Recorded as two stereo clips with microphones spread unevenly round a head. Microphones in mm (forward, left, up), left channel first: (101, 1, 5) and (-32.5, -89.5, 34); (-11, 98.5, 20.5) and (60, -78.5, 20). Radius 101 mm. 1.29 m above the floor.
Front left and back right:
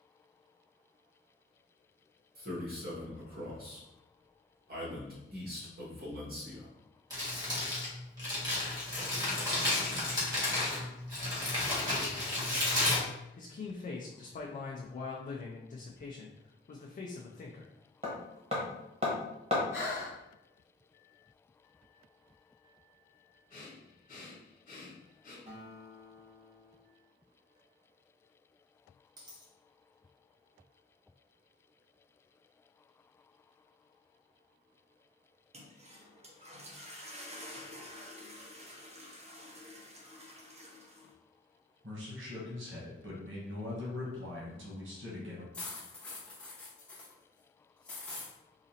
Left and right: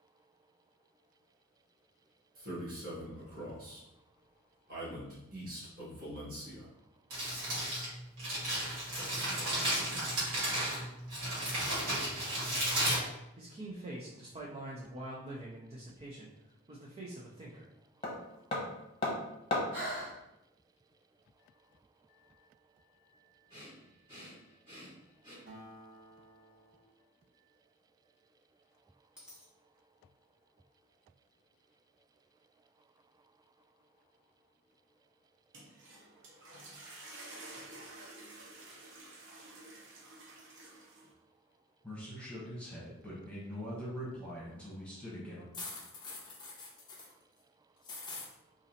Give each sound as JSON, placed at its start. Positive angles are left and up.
{"t": 2.4, "sound": "a man speaking", "azimuth_deg": -115, "distance_m": 1.7}
{"t": 7.1, "sound": "crumpling", "azimuth_deg": -80, "distance_m": 1.9}
{"t": 13.4, "sound": "a man speaking", "azimuth_deg": -5, "distance_m": 0.6}
{"t": 18.0, "sound": "hammering", "azimuth_deg": 170, "distance_m": 0.7}
{"t": 19.7, "sound": "breathing", "azimuth_deg": -70, "distance_m": 1.8}
{"t": 23.5, "sound": "breathing", "azimuth_deg": 0, "distance_m": 1.7}
{"t": 25.5, "sound": "a guitar", "azimuth_deg": -90, "distance_m": 1.3}
{"t": 29.2, "sound": "a dropped coin", "azimuth_deg": -150, "distance_m": 0.6}
{"t": 35.5, "sound": "a toilet flushing", "azimuth_deg": -90, "distance_m": 0.7}
{"t": 41.8, "sound": "a man speaking", "azimuth_deg": -165, "distance_m": 0.9}
{"t": 45.5, "sound": "cutlery clinking", "azimuth_deg": 135, "distance_m": 0.5}